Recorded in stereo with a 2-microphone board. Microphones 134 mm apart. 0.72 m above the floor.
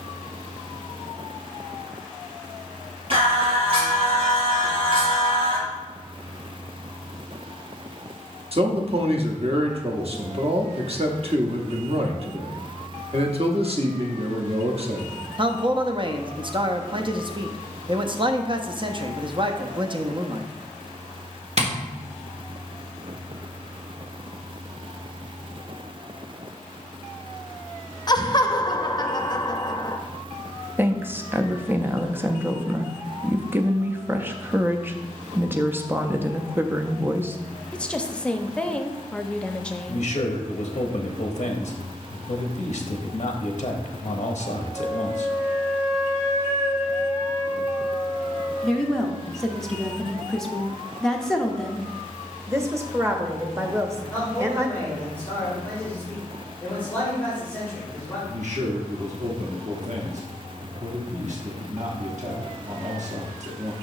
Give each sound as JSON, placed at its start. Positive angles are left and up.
{"t": 3.1, "sound": "singing", "side_deg": -40, "distance_m": 3.0}
{"t": 8.5, "sound": "a man speaking", "side_deg": -50, "distance_m": 1.1}
{"t": 15.4, "sound": "a man speaking", "side_deg": -40, "distance_m": 0.6}
{"t": 21.6, "sound": "tapping", "side_deg": -55, "distance_m": 1.3}
{"t": 28.1, "sound": "laughter", "side_deg": 30, "distance_m": 0.6}
{"t": 30.8, "sound": "a woman speaking", "side_deg": -15, "distance_m": 0.6}
{"t": 37.7, "sound": "a woman speaking", "side_deg": 5, "distance_m": 0.5}
{"t": 39.9, "sound": "a man speaking", "side_deg": 55, "distance_m": 0.8}
{"t": 44.8, "sound": "a flute", "side_deg": -25, "distance_m": 2.5}
{"t": 48.6, "sound": "a woman speaking", "side_deg": 5, "distance_m": 0.8}
{"t": 52.5, "sound": "a woman speaking", "side_deg": -20, "distance_m": 0.9}
{"t": 54.1, "sound": "a man speaking", "side_deg": 10, "distance_m": 2.5}
{"t": 58.3, "sound": "a man speaking", "side_deg": -60, "distance_m": 1.1}